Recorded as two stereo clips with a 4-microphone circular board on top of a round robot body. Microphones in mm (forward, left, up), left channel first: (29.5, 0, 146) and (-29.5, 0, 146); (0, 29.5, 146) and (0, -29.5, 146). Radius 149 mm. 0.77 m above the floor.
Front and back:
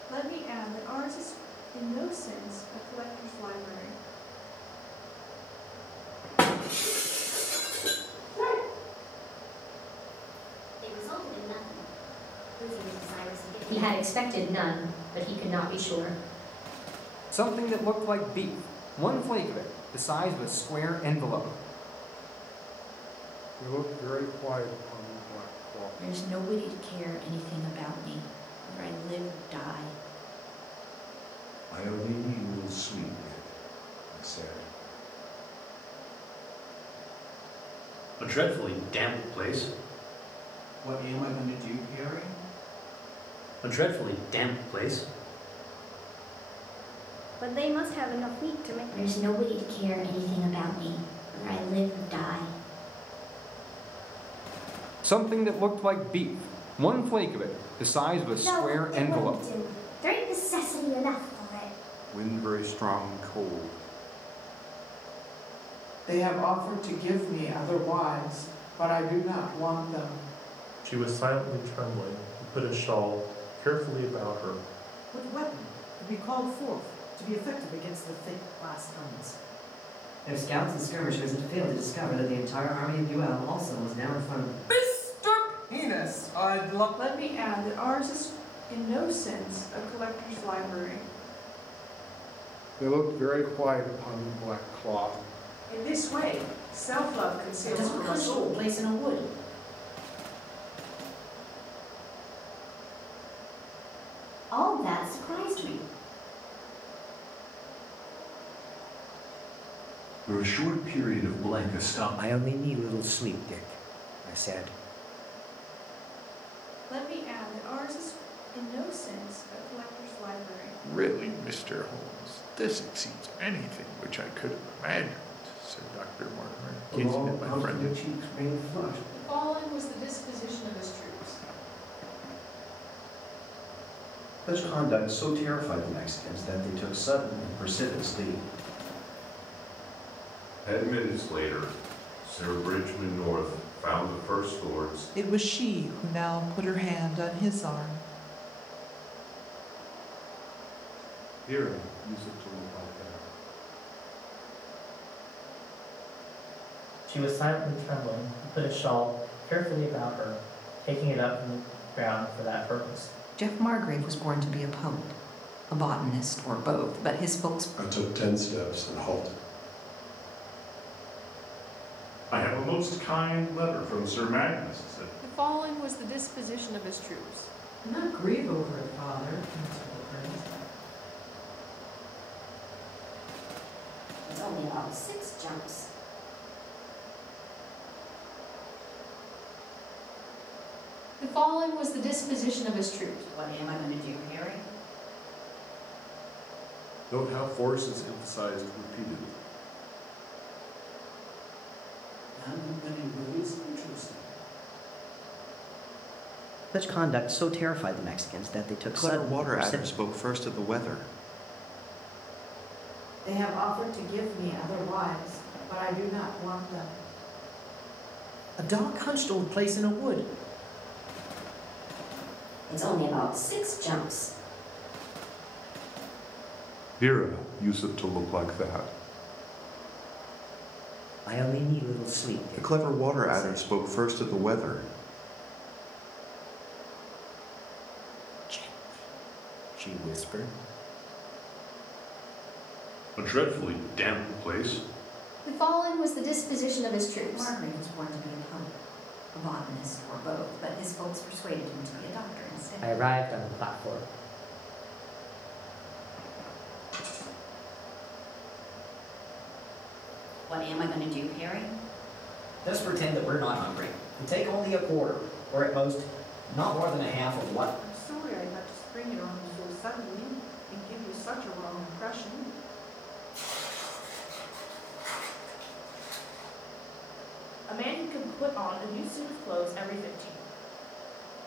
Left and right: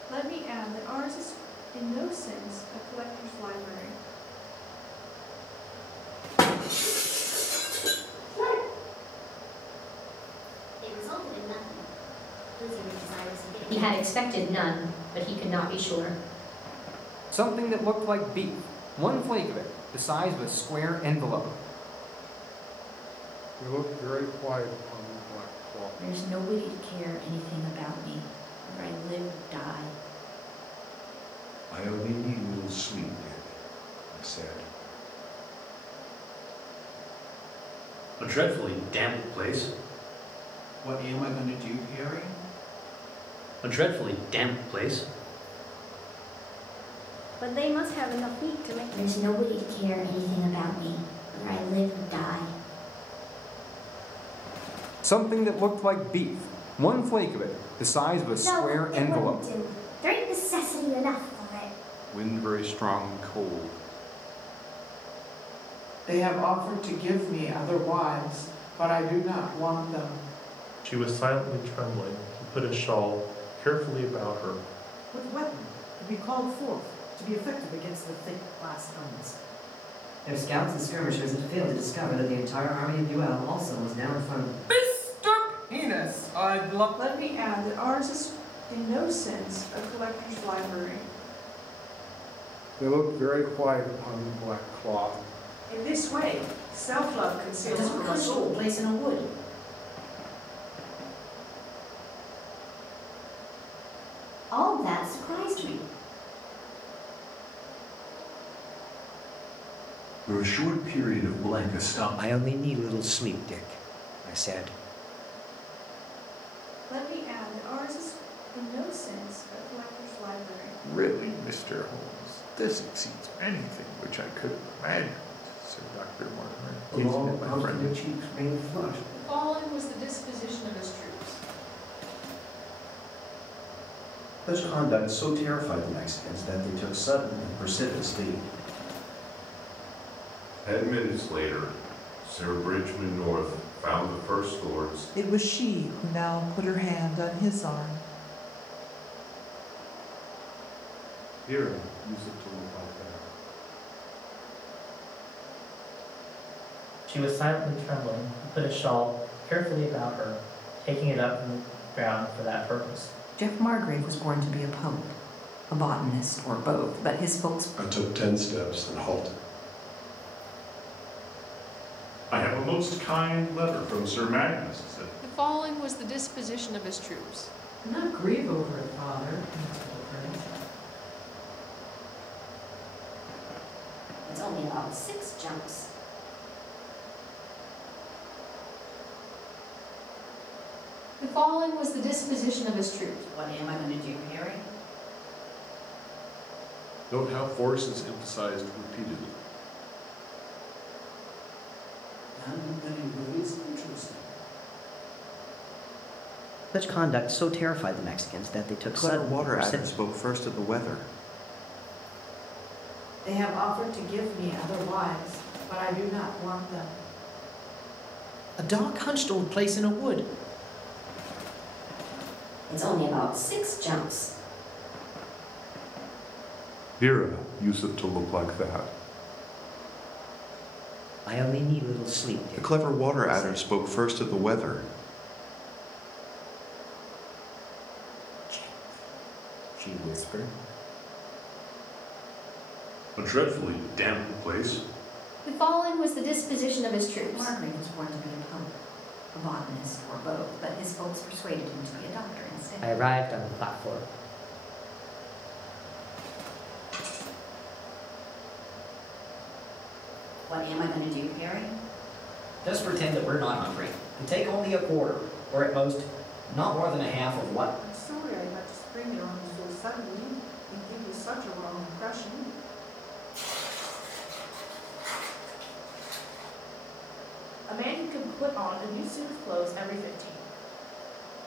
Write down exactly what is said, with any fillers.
Let me add that ours is, in no sense, a collector's library. It resulted in nothing. Lizzie was desirous of getting. He had expected none, but he could not be sure. Something that looked like beef. One flake of it, the size of a square envelope. You look very quiet on the black cloth. There's nobody to care anything about me, whether I live or die. I only need a little sleep, I said. A dreadfully damp place. What am I going to do, Harry? A dreadfully damp place. But they must have enough meat to make. There's nobody to care anything about me, whether I live or die. Something that looked like beef. One flake of it, the size of a no, square it envelope. Won't do. There ain't necessity enough for it. Wind very strong and cold. They have offered to give me other wives, but I do not want them. She was silently trembling. He put a shawl carefully about her. What weapon could be called forth to be effective against the thick glass helmets? Their scouts and skirmishers had failed to discover that the entire army of Buell also was now in front of them. Mister Penis! I'd love. Let me add that ours is, in no sense, a collector's library. They looked very quiet upon the black cloth. In this way, self-love conceals from us all. Place in a wood. All that surprised me. For a short period of blank astonishment. I only need a little sleep, Dick, I said. Let me add that ours is, in no sense, a collector's library. Really, Mister Holmes, this exceeds anything which I could have imagined, said Doctor Mortimer. The long constant cheeks remained flushed. The following was the disposition of his troops. Such conduct so terrified the Mexicans that they took sudden and precipitous leave. Ten minutes later, Sarah Bridgman North found the First Lord's. It was she who now put her hand on his arm. Here, use it to look like that. She was silently trembling. He put a shawl carefully about her, taking it up from the ground for that purpose. Jeff Margrave was born to be a poet, a botanist, or both, but his folks... I took ten steps and halted. I have a most kind letter from Sir Magnus, said. The following was the disposition of his troops. Do not grieve over it, Father. It's only about six jumps. The following was the disposition of his troops. What am I going to do, Harry? Note how force is emphasized repeatedly. And in many ways interesting. Such conduct so terrified the Mexicans that they took sudden water Adder spoke first of the weather. They have offered to give me other wives, but I do not want them. A dark hunched old place in a wood. It's only about six jumps. Vera, use it to look like that. I only need a little sleep. The clever water adder spoke first of the weather. She whispered. A dreadfully damp place. The following was the disposition of his troops. Margrave was born to be a poet, a botanist, or both, but his folks persuaded him to be a doctor instead. I arrived on the platform. What am I going to do, Harry? Just pretend that we're not hungry, and take only a quarter, or at most, not more than a half of what? I'm sorry I had to spring it on you so suddenly, and give you such a wrong impression. A man can put on a new suit of clothes every fifteen.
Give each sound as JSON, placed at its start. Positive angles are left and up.
{"t": 0.1, "sound": "a woman speaking", "azimuth_deg": -10, "distance_m": 1.4}
{"t": 6.4, "sound": "breaking glass", "azimuth_deg": 65, "distance_m": 0.8}
{"t": 10.8, "sound": "a woman speaking", "azimuth_deg": -40, "distance_m": 1.8}
{"t": 13.7, "sound": "a woman speaking", "azimuth_deg": 155, "distance_m": 1.7}
{"t": 17.3, "sound": "a man speaking", "azimuth_deg": -35, "distance_m": 0.7}
{"t": 23.6, "sound": "a man speaking", "azimuth_deg": 15, "distance_m": 0.6}
{"t": 26.0, "sound": "a woman speaking", "azimuth_deg": -95, "distance_m": 1.1}
{"t": 31.7, "sound": "a man speaking", "azimuth_deg": 15, "distance_m": 0.9}
{"t": 38.2, "sound": "a man speaking", "azimuth_deg": -55, "distance_m": 1.3}
{"t": 40.8, "sound": "a woman speaking", "azimuth_deg": 165, "distance_m": 1.5}
{"t": 43.6, "sound": "a man speaking", "azimuth_deg": -20, "distance_m": 0.8}
{"t": 47.4, "sound": "a woman speaking", "azimuth_deg": 135, "distance_m": 0.6}
{"t": 48.9, "sound": "a woman speaking", "azimuth_deg": 70, "distance_m": 1.2}
{"t": 55.0, "sound": "a man speaking", "azimuth_deg": 120, "distance_m": 0.5}
{"t": 58.4, "sound": "a woman speaking", "azimuth_deg": -40, "distance_m": 1.3}
{"t": 62.1, "sound": "a man speaking", "azimuth_deg": -160, "distance_m": 0.6}
{"t": 66.1, "sound": "a woman speaking", "azimuth_deg": 20, "distance_m": 2.0}
{"t": 70.8, "sound": "a man speaking", "azimuth_deg": 165, "distance_m": 0.8}
{"t": 75.1, "sound": "a man speaking", "azimuth_deg": -20, "distance_m": 1.7}
{"t": 80.2, "sound": "a man speaking", "azimuth_deg": -30, "distance_m": 2.0}
{"t": 84.7, "sound": "a shout", "azimuth_deg": -30, "distance_m": 0.8}
{"t": 87.0, "sound": "a woman speaking", "azimuth_deg": -60, "distance_m": 1.1}
{"t": 92.8, "sound": "a man speaking", "azimuth_deg": -105, "distance_m": 0.8}
{"t": 95.7, "sound": "a man speaking", "azimuth_deg": -35, "distance_m": 1.5}
{"t": 97.7, "sound": "a man speaking", "azimuth_deg": 130, "distance_m": 1.6}
{"t": 104.5, "sound": "a woman speaking", "azimuth_deg": 55, "distance_m": 1.1}
{"t": 110.3, "sound": "a man speaking", "azimuth_deg": 55, "distance_m": 0.9}
{"t": 112.2, "sound": "a man speaking", "azimuth_deg": -165, "distance_m": 0.6}
{"t": 116.9, "sound": "a woman speaking", "azimuth_deg": -80, "distance_m": 1.3}
{"t": 120.8, "sound": "a man speaking", "azimuth_deg": 95, "distance_m": 0.6}
{"t": 126.9, "sound": "a man speaking", "azimuth_deg": 10, "distance_m": 2.0}
{"t": 129.1, "sound": "a woman speaking", "azimuth_deg": 15, "distance_m": 2.0}
{"t": 134.5, "sound": "a man speaking", "azimuth_deg": 65, "distance_m": 1.4}
{"t": 140.7, "sound": "a man speaking", "azimuth_deg": -35, "distance_m": 1.9}
{"t": 145.2, "sound": "a woman speaking", "azimuth_deg": 95, "distance_m": 0.6}
{"t": 151.5, "sound": "a man speaking", "azimuth_deg": 55, "distance_m": 0.9}
{"t": 157.1, "sound": "a man speaking", "azimuth_deg": -10, "distance_m": 2.0}
{"t": 163.4, "sound": "a woman speaking", "azimuth_deg": 75, "distance_m": 0.8}
{"t": 167.8, "sound": "a man speaking", "azimuth_deg": -15, "distance_m": 1.2}
{"t": 172.3, "sound": "a man speaking", "azimuth_deg": 0, "distance_m": 1.4}
{"t": 175.2, "sound": "a woman speaking", "azimuth_deg": 175, "distance_m": 0.5}
{"t": 177.8, "sound": "a woman speaking", "azimuth_deg": -25, "distance_m": 2.0}
{"t": 184.3, "sound": "a woman speaking", "azimuth_deg": -170, "distance_m": 1.5}
{"t": 191.2, "sound": "a woman speaking", "azimuth_deg": -85, "distance_m": 1.4}
{"t": 193.3, "sound": "a woman speaking", "azimuth_deg": -150, "distance_m": 1.4}
{"t": 197.1, "sound": "a man speaking", "azimuth_deg": 20, "distance_m": 0.8}
{"t": 202.3, "sound": "a man speaking", "azimuth_deg": 135, "distance_m": 1.6}
{"t": 206.7, "sound": "a man speaking", "azimuth_deg": 135, "distance_m": 0.5}
{"t": 208.9, "sound": "a man speaking", "azimuth_deg": 100, "distance_m": 0.6}
{"t": 213.2, "sound": "a woman speaking", "azimuth_deg": -175, "distance_m": 1.7}
{"t": 218.6, "sound": "a man speaking", "azimuth_deg": 175, "distance_m": 0.8}
{"t": 222.7, "sound": "a woman speaking", "azimuth_deg": -35, "distance_m": 2.0}
{"t": 227.0, "sound": "a man speaking", "azimuth_deg": 50, "distance_m": 0.6}
{"t": 231.3, "sound": "a man speaking", "azimuth_deg": -20, "distance_m": 0.6}
{"t": 232.6, "sound": "a man speaking", "azimuth_deg": 180, "distance_m": 0.6}
{"t": 238.5, "sound": "a man speaking", "azimuth_deg": 85, "distance_m": 0.7}
{"t": 243.2, "sound": "a man speaking", "azimuth_deg": -65, "distance_m": 0.9}
{"t": 245.5, "sound": "a woman speaking", "azimuth_deg": 30, "distance_m": 1.0}
{"t": 247.1, "sound": "a woman speaking", "azimuth_deg": 35, "distance_m": 1.3}
{"t": 252.8, "sound": "a man speaking", "azimuth_deg": 180, "distance_m": 0.7}
{"t": 256.9, "sound": "a dropped coin", "azimuth_deg": 10, "distance_m": 1.7}
{"t": 260.5, "sound": "a woman speaking", "azimuth_deg": -80, "distance_m": 1.4}
{"t": 262.6, "sound": "a man speaking", "azimuth_deg": -10, "distance_m": 1.9}
{"t": 267.8, "sound": "a woman speaking", "azimuth_deg": -65, "distance_m": 1.2}
{"t": 273.3, "sound": "tearing paper", "azimuth_deg": -45, "distance_m": 1.9}
{"t": 277.7, "sound": "a woman speaking", "azimuth_deg": -55, "distance_m": 1.1}